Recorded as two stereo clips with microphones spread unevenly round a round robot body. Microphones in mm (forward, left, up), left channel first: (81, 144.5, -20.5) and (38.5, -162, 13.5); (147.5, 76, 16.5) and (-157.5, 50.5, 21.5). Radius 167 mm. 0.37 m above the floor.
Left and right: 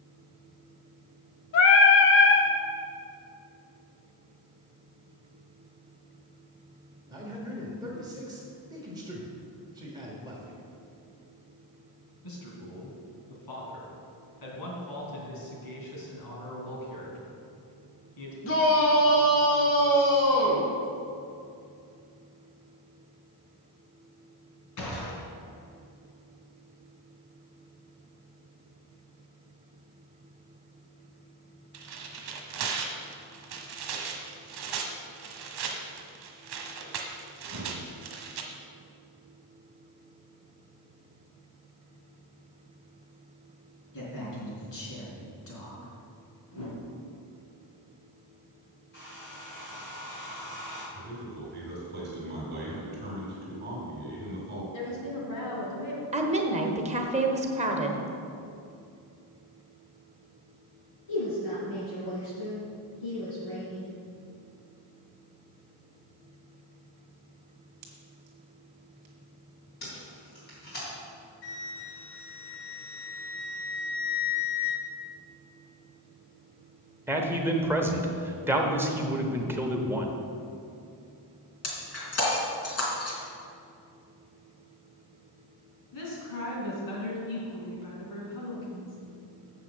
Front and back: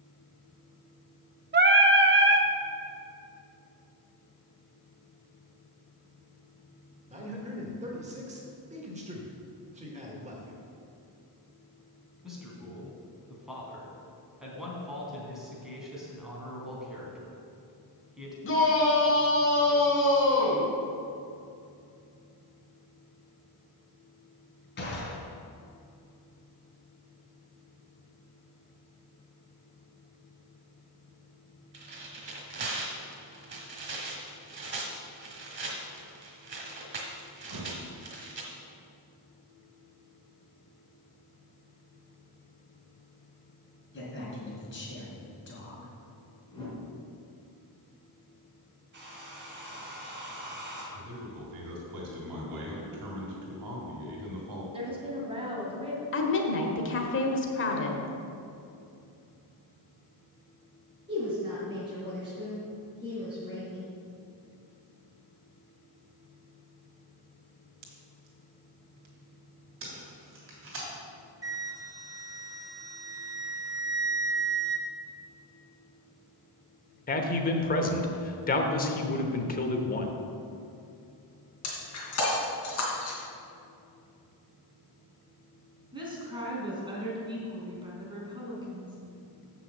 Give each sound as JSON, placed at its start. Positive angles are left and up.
{"t": 1.5, "sound": "singing", "azimuth_deg": 130, "distance_m": 0.8}
{"t": 7.1, "sound": "a man speaking", "azimuth_deg": -175, "distance_m": 1.5}
{"t": 12.2, "sound": "a man speaking", "azimuth_deg": 95, "distance_m": 3.0}
{"t": 18.4, "sound": "a shout", "azimuth_deg": 45, "distance_m": 1.7}
{"t": 24.8, "sound": "a gunshot", "azimuth_deg": 60, "distance_m": 3.0}
{"t": 31.7, "sound": "tearing paper", "azimuth_deg": -120, "distance_m": 1.3}
{"t": 37.5, "sound": "a camera shutter", "azimuth_deg": -150, "distance_m": 0.9}
{"t": 43.9, "sound": "a man speaking", "azimuth_deg": 55, "distance_m": 3.5}
{"t": 46.5, "sound": "a whoosh", "azimuth_deg": 80, "distance_m": 3.5}
{"t": 48.9, "sound": "a hair dryer", "azimuth_deg": 135, "distance_m": 3.0}
{"t": 51.0, "sound": "a man speaking", "azimuth_deg": -160, "distance_m": 2.5}
{"t": 54.7, "sound": "a woman speaking", "azimuth_deg": 115, "distance_m": 2.5}
{"t": 56.1, "sound": "a woman speaking", "azimuth_deg": -30, "distance_m": 1.2}
{"t": 61.1, "sound": "a woman speaking", "azimuth_deg": 110, "distance_m": 3.5}
{"t": 67.8, "sound": "a pop", "azimuth_deg": -145, "distance_m": 1.7}
{"t": 69.8, "sound": "tape being pulled", "azimuth_deg": 140, "distance_m": 3.5}
{"t": 71.4, "sound": "a flute", "azimuth_deg": 110, "distance_m": 0.6}
{"t": 77.1, "sound": "a man speaking", "azimuth_deg": -10, "distance_m": 0.9}
{"t": 81.6, "sound": "breaking glass", "azimuth_deg": 45, "distance_m": 3.0}
{"t": 85.9, "sound": "a woman speaking", "azimuth_deg": 110, "distance_m": 3.5}